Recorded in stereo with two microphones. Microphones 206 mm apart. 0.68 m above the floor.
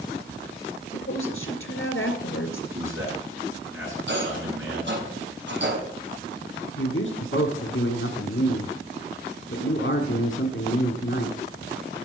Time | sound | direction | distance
0.9 | a woman speaking | 75° left (ahead or behind) | 3 m
2.7 | a man speaking | 70° right (ahead or behind) | 6.5 m
4.1 | a rattle | 60° right (ahead or behind) | 7 m
6.8 | a man speaking | 65° left (ahead or behind) | 1.6 m